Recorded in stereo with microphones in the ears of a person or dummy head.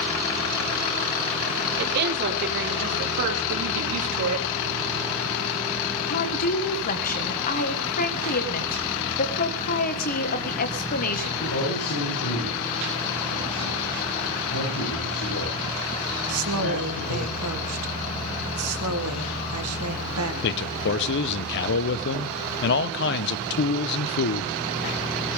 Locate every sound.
1.8 s a woman speaking: 55° right (ahead or behind), 4 m; by 4.5 s 75° right (ahead or behind), 3 m
6.0 s a woman speaking: 45° left (ahead or behind), 1.8 m
11.4 s a man speaking: 85° left, 8 m
16.3 s a woman speaking: 80° right, 3 m
20.4 s a man speaking: 60° left (ahead or behind), 1.1 m